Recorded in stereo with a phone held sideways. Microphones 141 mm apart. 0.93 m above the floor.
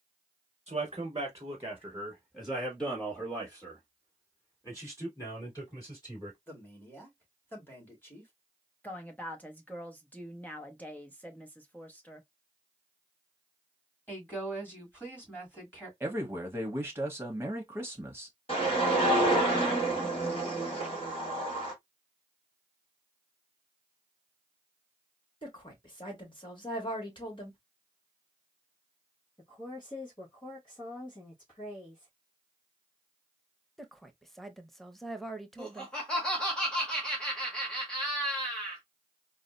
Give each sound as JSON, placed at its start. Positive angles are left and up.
{"t": 0.7, "sound": "a man speaking", "side_deg": -40, "distance_m": 1.1}
{"t": 6.5, "sound": "a man speaking", "side_deg": 15, "distance_m": 1.9}
{"t": 8.8, "sound": "a woman speaking", "side_deg": 10, "distance_m": 0.9}
{"t": 14.1, "sound": "a woman speaking", "side_deg": 15, "distance_m": 3.0}
{"t": 16.0, "sound": "a man speaking", "side_deg": -15, "distance_m": 1.3}
{"t": 18.5, "sound": "a whoosh", "side_deg": 40, "distance_m": 1.8}
{"t": 25.4, "sound": "a woman speaking", "side_deg": 35, "distance_m": 1.7}
{"t": 29.4, "sound": "a woman speaking", "side_deg": 35, "distance_m": 1.7}
{"t": 33.8, "sound": "a woman speaking", "side_deg": 0, "distance_m": 0.6}
{"t": 35.6, "sound": "laughter", "side_deg": 5, "distance_m": 1.7}